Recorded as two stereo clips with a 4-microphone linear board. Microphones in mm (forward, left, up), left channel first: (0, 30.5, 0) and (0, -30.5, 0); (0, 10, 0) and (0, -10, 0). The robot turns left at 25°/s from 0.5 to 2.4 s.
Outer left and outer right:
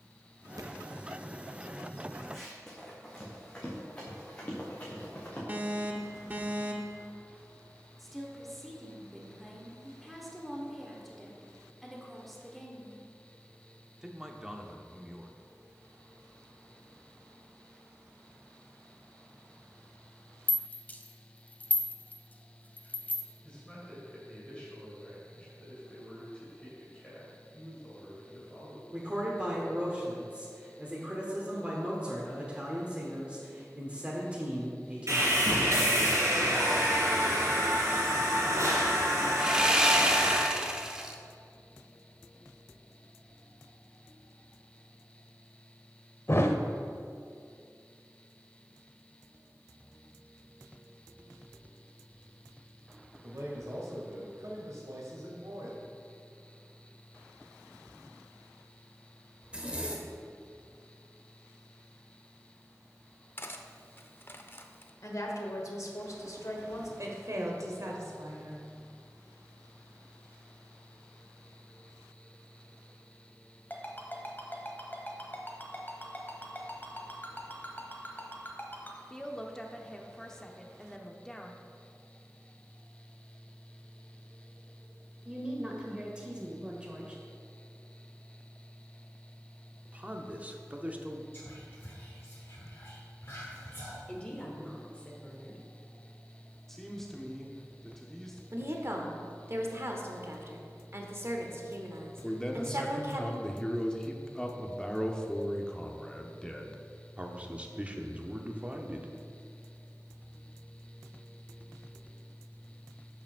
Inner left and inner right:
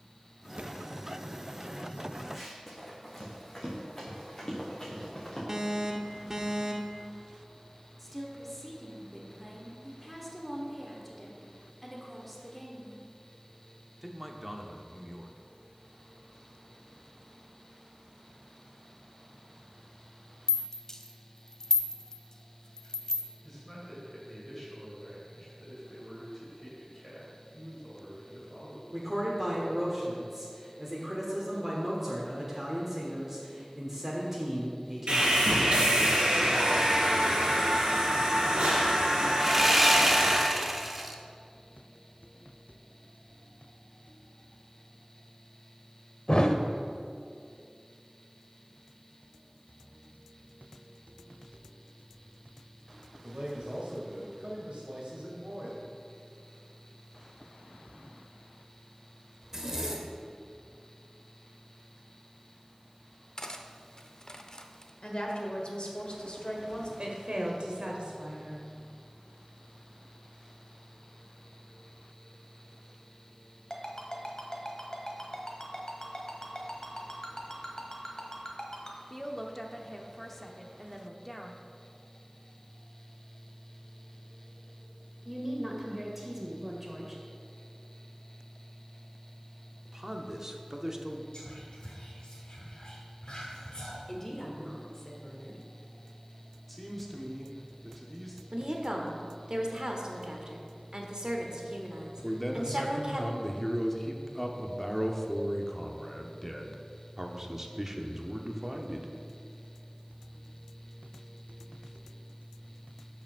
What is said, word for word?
Still proceeding with playing, he passed along the afterdeck and across the game room. Think Mike Donovan of New York. It's not that the additional advantage that if they were to take a cat, he was already to follow. Recorded by Erosions as a criticism by Mozart of Italian singers in seventeen eighteen. The leg is also good, cut into slices and boiled. And afterwards was forced to strike once. It failed to satisfy her. Theo looked up at him for a second and then looked down. You need not come here to tease me, Lord George. Upon this, brothers told me. Indeed I will not, said Bernard. Seems to me that to these... When he had gone, there was a house to look after, and the servants to humanize. For then a second time the heroes heaped up a barrow for a comrade dead. Our suspicions were divided.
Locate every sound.
0.6 s a thud: 80° right, 0.7 m; by 0.7 s 75° right (ahead or behind), 0.7 m
2.3 s running footsteps: centre (ahead or behind), 2.0 m; by 5.4 s 25° left (ahead or behind), 3.5 m
5.5 s an alarm: 25° right (ahead or behind), 0.7 m
8.0 s a woman speaking: centre (ahead or behind), 1.4 m
14.0 s a man speaking: 10° right (ahead or behind), 0.7 m
20.5 s a rattle: 30° left (ahead or behind), 0.6 m
23.4 s a man speaking: 15° left (ahead or behind), 3 m
28.9 s a man speaking: 20° right (ahead or behind), 1.1 m
35.1 s sawing: 55° right (ahead or behind), 3 m
39.4 s sawing: 10° right (ahead or behind), 0.7 m
46.3 s a thud: 45° left (ahead or behind), 0.6 m
53.2 s a man speaking: 60° right (ahead or behind), 2.5 m
59.4 s a zipper: 20° right (ahead or behind), 1.2 m
63.4 s cutlery clinking: 35° left (ahead or behind), 0.6 m
65.0 s a woman speaking: 60° left (ahead or behind), 1.4 m
67.0 s a woman speaking: 60° right (ahead or behind), 1.4 m
73.7 s a ringtone: 30° left (ahead or behind), 1.2 m
79.1 s a woman speaking: 10° left (ahead or behind), 0.8 m
85.2 s a woman speaking: 15° right (ahead or behind), 1.6 m
89.8 s a man speaking: 25° right (ahead or behind), 0.7 m
91.3 s whispering: 45° left (ahead or behind), 1.2 m
94.1 s a woman speaking: 20° left (ahead or behind), 1.1 m
96.7 s a man speaking: 5° left (ahead or behind), 0.8 m
98.5 s a woman speaking: 45° right (ahead or behind), 1.1 m
102.2 s a man speaking: 15° left (ahead or behind), 0.7 m
107.2 s a man speaking: 20° right (ahead or behind), 0.8 m